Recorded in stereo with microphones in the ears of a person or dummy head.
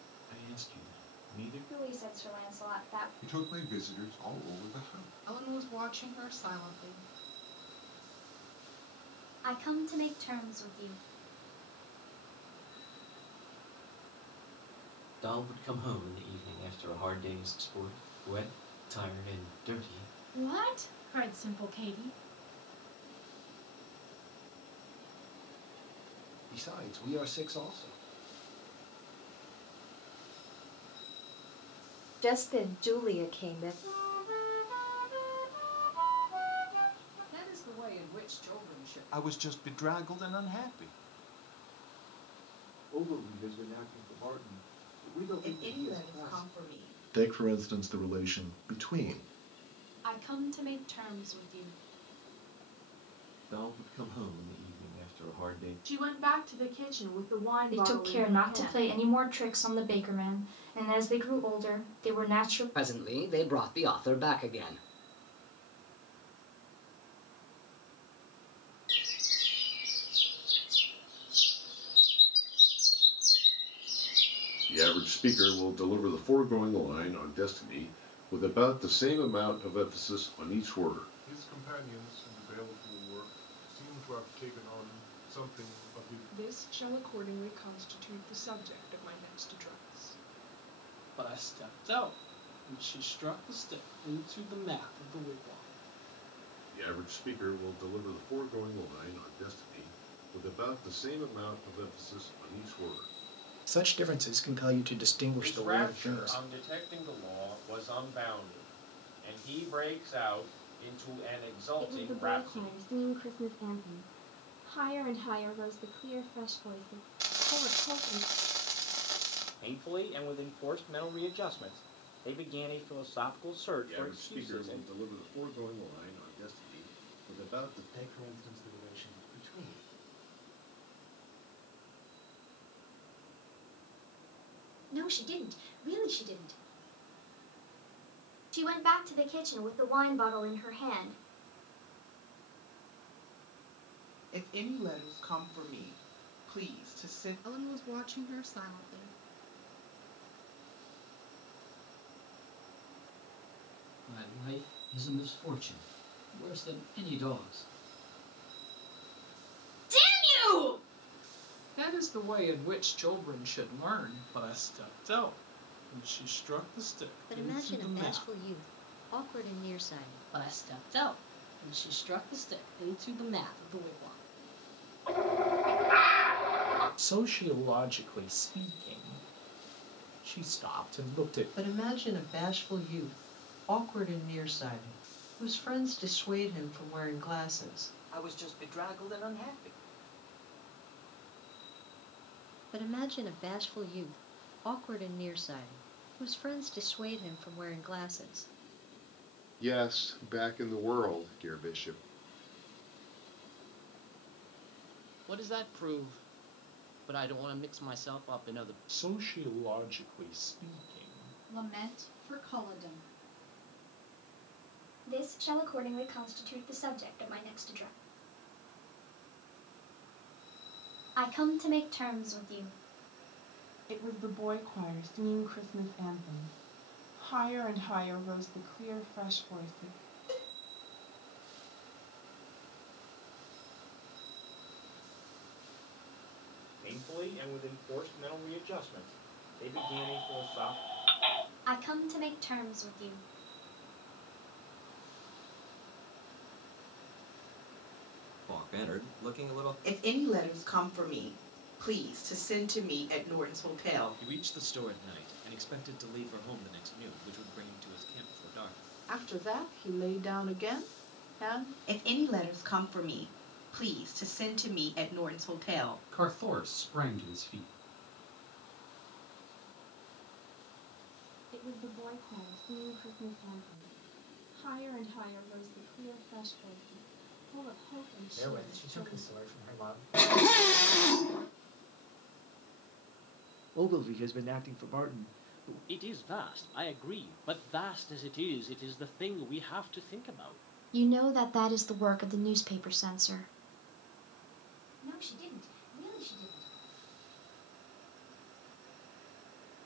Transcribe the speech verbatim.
I ask you, neither? Louis said Sir Lancelot that... He took my visitors all over the house. Ellen was watching her silently. I come to make terms with you. Dal would come home in the evening after a hard day's sport, wet, tired, and dirty. What? Cried simple Katie. Besides, we are six also. Just then Julia came in. That is the way in which children should. I was just bedraggled and unhappy. Ogilvy has been acting for Barton. We don't think if anyone has come for me. Take, for instance, the relation between. I come to make terms with you. Dal would come home in the evening after a hard day. She went back to the kitchen with the wine bottle. They took care not to play any more tricks on the baker man, and as they grew older, they were naturally... Presently, they brought the author back again. The average speaker will deliver the foregoing line on destiny with about the same amount of emphasis on each word. His companions in the baleful war seem to have taken on something of his... This shall accordingly constitute the subject of my next address. But I stepped out, and she struck the stick into the mat of the wigwam. The average speaker will deliver the foregoing line on destiny with about the same amount of emphasis on each word. Such differences compel you to distinguish His the way of things. His rapture on detecting the law was unbounded, and he breaks out into an exulting rhapsody. It was the boy choir singing Christmas anthems. Higher and higher rose the clear, fresh voices, full of hope and... Painfully and with enforced mental readjustments, they began a philosophical search the for excuses and... will deliver the foregoing line on destiny with about the... Take, for instance, the relation between... No, she didn't. Really, she didn't. She went back to the kitchen with the wine bottle in her hand. If any letters come for me, please, to sit... Ellen was watching her silently. My life is a misfortune, worse than any dog's. Damn you! That is the way in which children should learn, but I stepped out, and she struck the stick but into imagine the a bashful youth, awkward and nearsighted. But I stepped out, and she struck the stick into the mat of the wigwam. Sociologically speaking, she stopped and looked at... But imagine a bashful youth, awkward and nearsighted, whose friends dissuade him from wearing glasses. I was just bedraggled and unhappy. But imagine a bashful youth, awkward and nearsighted, whose friends dissuade him from wearing glasses. Yes, back in the world, dear Bishop. What does that prove? But I don't want to mix myself up in other... Sociologically speaking... Lament for Culloden. This shall accordingly constitute the subject of my next address. I come to make terms with you. It was the boy choir singing Christmas anthems. Higher and higher rose the clear, fresh voices. Painfully and with enforced mental readjustments, they began a philosophical... I come to make terms with you. Falk entered, looking a little... If any letters come for me, please to send to me at Norton's Hotel. He reached the store at night and expected to leave for home the next noon, which would bring him to his camp before dark. After that, he lay down again and... If any letters come for me, please to send to me at Norton's Hotel. Carthoris sprang to his feet. It was the boy choir singing Christmas anthems. Higher and higher rose the clear, fresh voices, full of hope and cheer. Therewith she took the sword from her love. Ogilvy has been acting for Barton. It is vast, I agree, but vast as it is, it is the thing we have to think about. You know that that is the work of the newspaper censor. No, she didn't. Really, she didn't.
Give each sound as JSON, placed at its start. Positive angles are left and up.
{"t": 0.3, "sound": "a man speaking", "side_deg": -45, "distance_m": 1.5}
{"t": 1.7, "sound": "a woman speaking", "side_deg": -25, "distance_m": 2.0}
{"t": 3.2, "sound": "a man speaking", "side_deg": -25, "distance_m": 2.5}
{"t": 5.3, "sound": "a woman speaking", "side_deg": -55, "distance_m": 1.6}
{"t": 9.4, "sound": "a woman speaking", "side_deg": -50, "distance_m": 1.7}
{"t": 15.2, "sound": "a man speaking", "side_deg": -25, "distance_m": 2.0}
{"t": 20.3, "sound": "a woman speaking", "side_deg": -85, "distance_m": 1.3}
{"t": 26.5, "sound": "a man speaking", "side_deg": 5, "distance_m": 1.4}
{"t": 32.2, "sound": "a woman speaking", "side_deg": 15, "distance_m": 0.9}
{"t": 33.8, "sound": "a flute", "side_deg": -20, "distance_m": 2.0}
{"t": 37.3, "sound": "a woman speaking", "side_deg": -60, "distance_m": 1.2}
{"t": 39.1, "sound": "a man speaking", "side_deg": 65, "distance_m": 0.6}
{"t": 42.9, "sound": "a man speaking", "side_deg": -30, "distance_m": 1.9}
{"t": 45.4, "sound": "a woman speaking", "side_deg": -45, "distance_m": 1.7}
{"t": 47.1, "sound": "a man speaking", "side_deg": -60, "distance_m": 0.9}
{"t": 50.0, "sound": "a woman speaking", "side_deg": -85, "distance_m": 1.1}
{"t": 53.5, "sound": "a man speaking", "side_deg": -55, "distance_m": 0.8}
{"t": 55.9, "sound": "a woman speaking", "side_deg": -75, "distance_m": 1.2}
{"t": 57.7, "sound": "a woman speaking", "side_deg": -40, "distance_m": 1.7}
{"t": 62.8, "sound": "a man speaking", "side_deg": 10, "distance_m": 1.0}
{"t": 68.9, "sound": "a bird", "side_deg": 15, "distance_m": 0.8}
{"t": 74.7, "sound": "a man speaking", "side_deg": 20, "distance_m": 1.9}
{"t": 81.3, "sound": "a man speaking", "side_deg": 10, "distance_m": 2.0}
{"t": 86.3, "sound": "a woman speaking", "side_deg": -75, "distance_m": 1.3}
{"t": 91.2, "sound": "a man speaking", "side_deg": -30, "distance_m": 1.1}
{"t": 96.7, "sound": "a man speaking", "side_deg": -55, "distance_m": 1.3}
{"t": 103.7, "sound": "a man speaking", "side_deg": -80, "distance_m": 0.9}
{"t": 105.4, "sound": "a man speaking", "side_deg": -25, "distance_m": 2.5}
{"t": 111.8, "sound": "a woman speaking", "side_deg": -35, "distance_m": 0.7}
{"t": 117.2, "sound": "frying", "side_deg": -20, "distance_m": 0.5}
{"t": 119.6, "sound": "a man speaking", "side_deg": 25, "distance_m": 0.8}
{"t": 123.8, "sound": "a man speaking", "side_deg": -40, "distance_m": 1.0}
{"t": 127.9, "sound": "a man speaking", "side_deg": -20, "distance_m": 2.5}
{"t": 134.9, "sound": "a woman speaking", "side_deg": -55, "distance_m": 1.5}
{"t": 138.5, "sound": "a woman speaking", "side_deg": -75, "distance_m": 1.2}
{"t": 144.3, "sound": "a woman speaking", "side_deg": -25, "distance_m": 1.1}
{"t": 147.4, "sound": "a woman speaking", "side_deg": -55, "distance_m": 0.9}
{"t": 154.1, "sound": "a man speaking", "side_deg": 10, "distance_m": 2.5}
{"t": 159.9, "sound": "a shout", "side_deg": -20, "distance_m": 2.0}
{"t": 161.8, "sound": "a woman speaking", "side_deg": -75, "distance_m": 1.0}
{"t": 164.3, "sound": "a man speaking", "side_deg": -75, "distance_m": 0.7}
{"t": 167.3, "sound": "a woman speaking", "side_deg": 50, "distance_m": 0.6}
{"t": 170.3, "sound": "a man speaking", "side_deg": -70, "distance_m": 0.9}
{"t": 175.1, "sound": "a bird", "side_deg": 5, "distance_m": 2.0}
{"t": 177.0, "sound": "a man speaking", "side_deg": -70, "distance_m": 0.8}
{"t": 181.6, "sound": "a woman speaking", "side_deg": 5, "distance_m": 2.0}
{"t": 188.1, "sound": "a man speaking", "side_deg": 0, "distance_m": 2.0}
{"t": 192.7, "sound": "a woman speaking", "side_deg": -5, "distance_m": 0.5}
{"t": 199.6, "sound": "a man speaking", "side_deg": 0, "distance_m": 0.9}
{"t": 205.3, "sound": "a woman speaking", "side_deg": -70, "distance_m": 0.5}
{"t": 208.9, "sound": "a man speaking", "side_deg": -55, "distance_m": 0.7}
{"t": 211.5, "sound": "a woman speaking", "side_deg": -35, "distance_m": 2.0}
{"t": 215.1, "sound": "a woman speaking", "side_deg": -45, "distance_m": 1.7}
{"t": 221.2, "sound": "a woman speaking", "side_deg": -15, "distance_m": 1.8}
{"t": 223.9, "sound": "a woman speaking", "side_deg": -20, "distance_m": 1.3}
{"t": 230.3, "sound": "a cowbell", "side_deg": -10, "distance_m": 1.4}
{"t": 236.8, "sound": "a man speaking", "side_deg": -15, "distance_m": 2.0}
{"t": 239.8, "sound": "a baby crying", "side_deg": -10, "distance_m": 1.0}
{"t": 241.7, "sound": "a woman speaking", "side_deg": -70, "distance_m": 1.3}
{"t": 248.5, "sound": "a man speaking", "side_deg": -65, "distance_m": 0.7}
{"t": 249.8, "sound": "a woman speaking", "side_deg": -45, "distance_m": 1.5}
{"t": 254.2, "sound": "a man speaking", "side_deg": -60, "distance_m": 0.6}
{"t": 259.1, "sound": "a woman speaking", "side_deg": -5, "distance_m": 1.0}
{"t": 261.9, "sound": "a woman speaking", "side_deg": -10, "distance_m": 1.3}
{"t": 266.1, "sound": "a man speaking", "side_deg": -85, "distance_m": 1.3}
{"t": 271.5, "sound": "a woman speaking", "side_deg": -35, "distance_m": 1.4}
{"t": 278.3, "sound": "a man speaking", "side_deg": -65, "distance_m": 1.3}
{"t": 280.1, "sound": "a scream", "side_deg": 10, "distance_m": 0.6}
{"t": 283.8, "sound": "a man speaking", "side_deg": -55, "distance_m": 0.6}
{"t": 285.9, "sound": "a man speaking", "side_deg": 10, "distance_m": 0.5}
{"t": 290.9, "sound": "a woman speaking", "side_deg": -65, "distance_m": 0.6}
{"t": 295.0, "sound": "a woman speaking", "side_deg": -25, "distance_m": 2.5}